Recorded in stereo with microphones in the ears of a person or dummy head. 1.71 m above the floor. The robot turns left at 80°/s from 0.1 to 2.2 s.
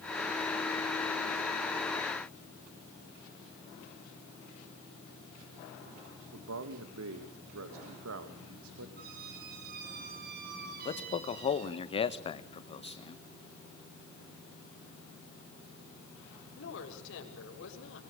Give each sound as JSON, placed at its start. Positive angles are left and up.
{"t": 6.3, "sound": "a man speaking", "side_deg": -80, "distance_m": 2.0}
{"t": 9.0, "sound": "a squeak", "side_deg": -40, "distance_m": 4.5}
{"t": 10.8, "sound": "a man speaking", "side_deg": 25, "distance_m": 1.5}
{"t": 16.6, "sound": "a woman speaking", "side_deg": 75, "distance_m": 7.0}